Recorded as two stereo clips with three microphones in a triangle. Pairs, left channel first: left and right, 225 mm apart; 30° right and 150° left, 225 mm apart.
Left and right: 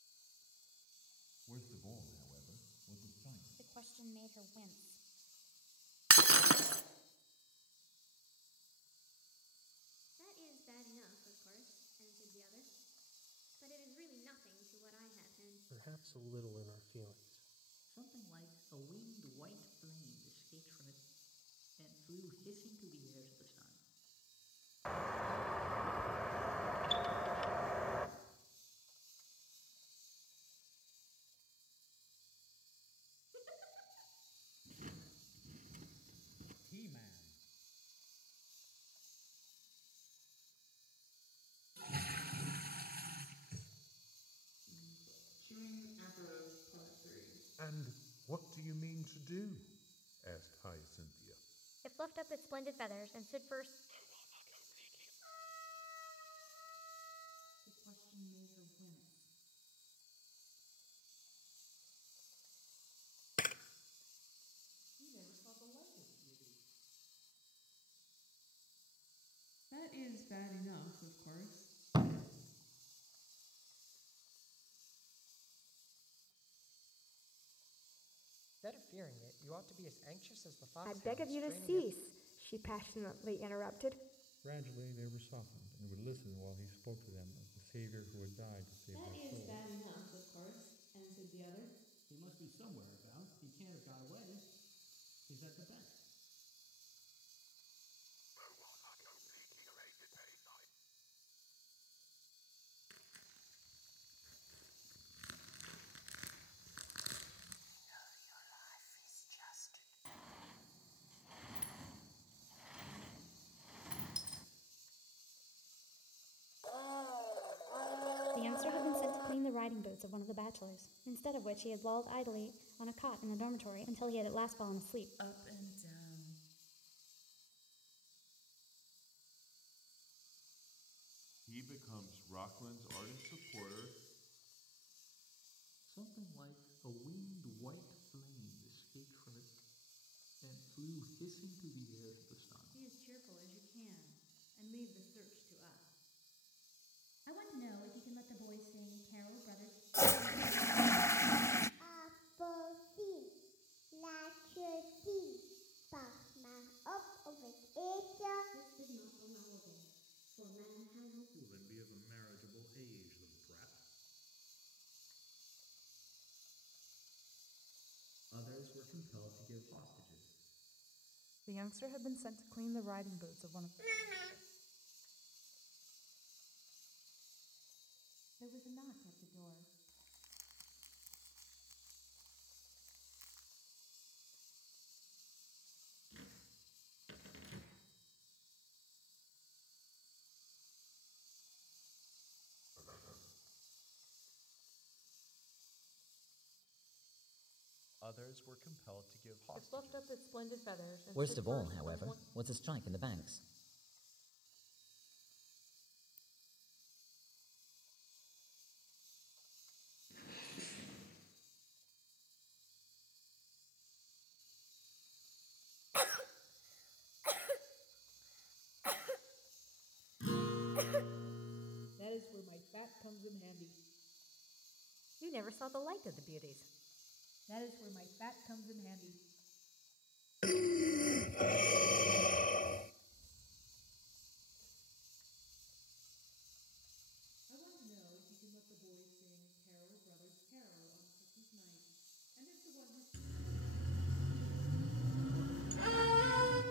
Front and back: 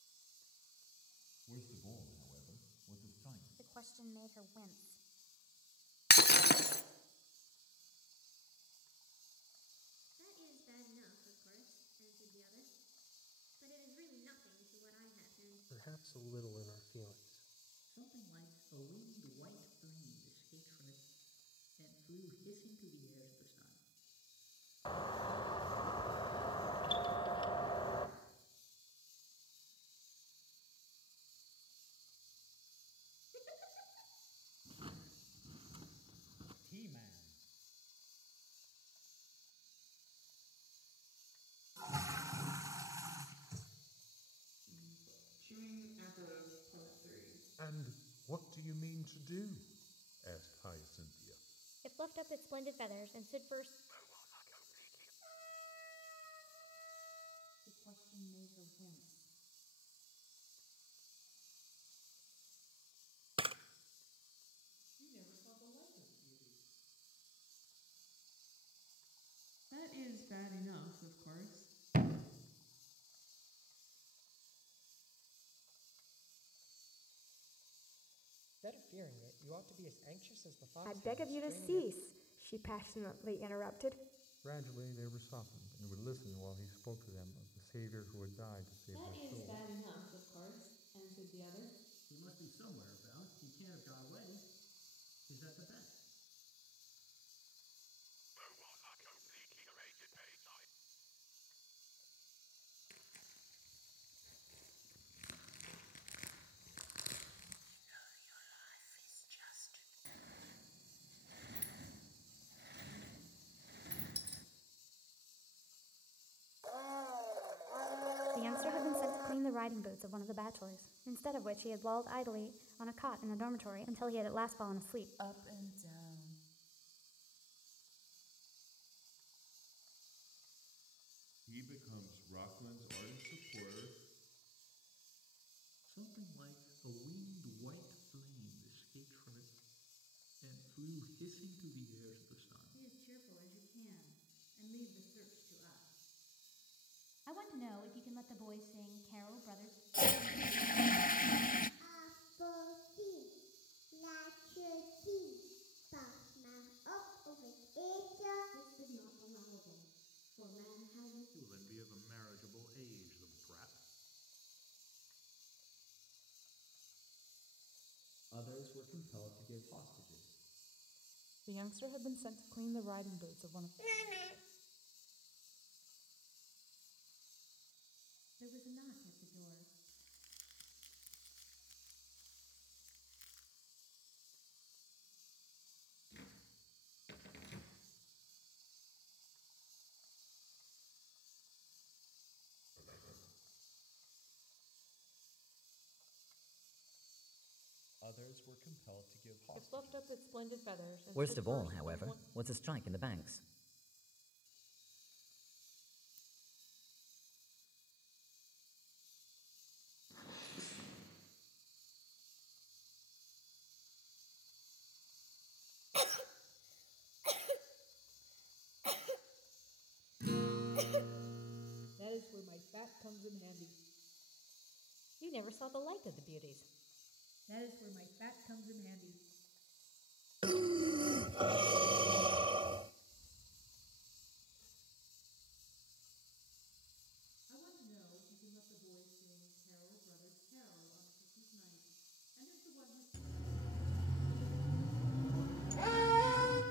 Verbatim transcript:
Where's the ball, however, was of sight. The question made her wince. That is bad enough, of course, answered the other. But it is really nothing to what I have and... Perhaps a little in our feelings. Something like a winged white flame escaped from it and flew hissing through the air to the sun. He-Man. Chewing after part three. And what do you mean to do? Asked Hyacinthia. It fluffed up its splendid feathers and stood first. I will not go seeking. The question made her wince. You never saw the light of beauty. That is bad enough, of course. Instead of fearing it, you ought to be as anxious as the fox. I beg of you to cease, it. She passionately interrupted. Gradually they were softened and would listen while he spoke to them of the Savior who had died to save that their souls. That is bad enough, of course, answered the other. He must be somewhere about. He can't have got away. He's at the bank. Who will not go seeking a aged paid night? The youngster had been sent to clean the riding boots of one of the bachelors, instead of which he had lolled idly on a cot in the dormitory until he had at last fallen asleep. Up and down. He becomes Rockland's ardent supporter. Something like a winged white flame escaped from it and flew hissing through the air to the sun. Be as cheerful as you can, and leave the search to us. I want to know if you can let the boys sing Carol Brothers. Apple-tea, natural-tea, Batman up over Asia. This is not allowable, for man has... You will then be of a marriageable age, the brat. Others were compelled to give hostages. The youngster had been sent to clean the riding boots of one of... There was a knock at the door. Others were compelled to give hostages. It fluffed up its splendid feathers. And worst of all, however, was a strike in the banks. That is where my fat comes in handy. You never saw the light of the beauties. That is where my fat comes in handy. I want to know if you can let the boys sing Carol Brothers Carol on Christmas night. And if the one who...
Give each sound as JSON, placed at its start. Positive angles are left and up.
{"t": 1.5, "sound": "a man speaking", "azimuth_deg": 10, "distance_m": 2.5}
{"t": 3.6, "sound": "a woman speaking", "azimuth_deg": -140, "distance_m": 1.7}
{"t": 6.1, "sound": "breaking glass", "azimuth_deg": -75, "distance_m": 1.2}
{"t": 10.2, "sound": "a woman speaking", "azimuth_deg": 180, "distance_m": 5.5}
{"t": 15.7, "sound": "a man speaking", "azimuth_deg": -65, "distance_m": 0.9}
{"t": 17.9, "sound": "a man speaking", "azimuth_deg": 0, "distance_m": 5.0}
{"t": 24.9, "sound": "a doorbell", "azimuth_deg": 5, "distance_m": 2.0}
{"t": 33.3, "sound": "a giggle", "azimuth_deg": -70, "distance_m": 2.5}
{"t": 34.6, "sound": "a drawer", "azimuth_deg": -145, "distance_m": 1.6}
{"t": 36.6, "sound": "a man speaking", "azimuth_deg": 115, "distance_m": 1.6}
{"t": 41.8, "sound": "a toilet flushing", "azimuth_deg": -135, "distance_m": 1.7}
{"t": 44.7, "sound": "chewing", "azimuth_deg": 115, "distance_m": 4.0}
{"t": 47.6, "sound": "a man speaking", "azimuth_deg": 25, "distance_m": 1.3}
{"t": 51.8, "sound": "a woman speaking", "azimuth_deg": -175, "distance_m": 1.0}
{"t": 53.9, "sound": "whispering", "azimuth_deg": -95, "distance_m": 1.3}
{"t": 55.2, "sound": "a trumpet", "azimuth_deg": 90, "distance_m": 8.0}
{"t": 57.7, "sound": "a woman speaking", "azimuth_deg": -85, "distance_m": 7.5}
{"t": 63.4, "sound": "a camera shutter", "azimuth_deg": 105, "distance_m": 0.6}
{"t": 65.0, "sound": "a woman speaking", "azimuth_deg": 15, "distance_m": 9.0}
{"t": 69.7, "sound": "a woman speaking", "azimuth_deg": 125, "distance_m": 2.0}
{"t": 71.9, "sound": "a thud", "azimuth_deg": -160, "distance_m": 1.6}
{"t": 78.6, "sound": "a man speaking", "azimuth_deg": 180, "distance_m": 1.6}
{"t": 80.8, "sound": "a woman speaking", "azimuth_deg": 25, "distance_m": 1.0}
{"t": 84.4, "sound": "a man speaking", "azimuth_deg": -95, "distance_m": 1.6}
{"t": 88.9, "sound": "a woman speaking", "azimuth_deg": 35, "distance_m": 9.0}
{"t": 92.1, "sound": "a man speaking", "azimuth_deg": -30, "distance_m": 3.5}
{"t": 98.4, "sound": "whispering", "azimuth_deg": 50, "distance_m": 0.8}
{"t": 102.9, "sound": "tearing paper", "azimuth_deg": -85, "distance_m": 4.0}
{"t": 107.7, "sound": "whispering", "azimuth_deg": 165, "distance_m": 2.5}
{"t": 110.0, "sound": "a sliding door", "azimuth_deg": -175, "distance_m": 1.8}
{"t": 116.6, "sound": "a blender", "azimuth_deg": 110, "distance_m": 1.2}
{"t": 118.3, "sound": "a woman speaking", "azimuth_deg": 80, "distance_m": 1.1}
{"t": 125.2, "sound": "a woman speaking", "azimuth_deg": 80, "distance_m": 2.5}
{"t": 131.5, "sound": "a man speaking", "azimuth_deg": 175, "distance_m": 3.0}
{"t": 132.9, "sound": "dishes clattering", "azimuth_deg": -120, "distance_m": 4.0}
{"t": 135.9, "sound": "a man speaking", "azimuth_deg": 160, "distance_m": 3.5}
{"t": 142.7, "sound": "a woman speaking", "azimuth_deg": 0, "distance_m": 7.0}
{"t": 147.3, "sound": "a woman speaking", "azimuth_deg": 55, "distance_m": 2.5}
{"t": 149.9, "sound": "a toilet flushing", "azimuth_deg": 10, "distance_m": 0.6}
{"t": 151.8, "sound": "singing", "azimuth_deg": 5, "distance_m": 5.0}
{"t": 158.5, "sound": "a woman speaking", "azimuth_deg": -55, "distance_m": 6.0}
{"t": 161.3, "sound": "a man speaking", "azimuth_deg": -130, "distance_m": 4.5}
{"t": 168.3, "sound": "a man speaking", "azimuth_deg": -100, "distance_m": 5.0}
{"t": 171.5, "sound": "a woman speaking", "azimuth_deg": -160, "distance_m": 1.2}
{"t": 173.8, "sound": "a child speaking", "azimuth_deg": -85, "distance_m": 1.2}
{"t": 178.4, "sound": "a woman speaking", "azimuth_deg": 165, "distance_m": 2.5}
{"t": 179.9, "sound": "crumpling", "azimuth_deg": -15, "distance_m": 1.9}
{"t": 186.1, "sound": "a cupboard door", "azimuth_deg": -70, "distance_m": 4.0}
{"t": 192.8, "sound": "breathing", "azimuth_deg": -170, "distance_m": 7.0}
{"t": 198.0, "sound": "a man speaking", "azimuth_deg": 5, "distance_m": 1.5}
{"t": 199.6, "sound": "a woman speaking", "azimuth_deg": 130, "distance_m": 1.6}
{"t": 201.2, "sound": "a man speaking", "azimuth_deg": -140, "distance_m": 0.9}
{"t": 206.2, "sound": "a ringtone", "azimuth_deg": 30, "distance_m": 1.5}
{"t": 210.1, "sound": "a sneeze", "azimuth_deg": 45, "distance_m": 5.0}
{"t": 215.9, "sound": "a cough", "azimuth_deg": -165, "distance_m": 1.1}
{"t": 220.2, "sound": "a guitar", "azimuth_deg": 110, "distance_m": 5.0}
{"t": 222.0, "sound": "a woman speaking", "azimuth_deg": 115, "distance_m": 1.7}
{"t": 225.2, "sound": "a woman speaking", "azimuth_deg": -20, "distance_m": 1.0}
{"t": 227.5, "sound": "a woman speaking", "azimuth_deg": 170, "distance_m": 1.9}
{"t": 230.4, "sound": "breathing", "azimuth_deg": 100, "distance_m": 0.5}
{"t": 233.1, "sound": "keys jangling", "azimuth_deg": -35, "distance_m": 8.0}
{"t": 237.5, "sound": "a woman speaking", "azimuth_deg": -40, "distance_m": 5.5}
{"t": 243.1, "sound": "a siren", "azimuth_deg": -100, "distance_m": 6.0}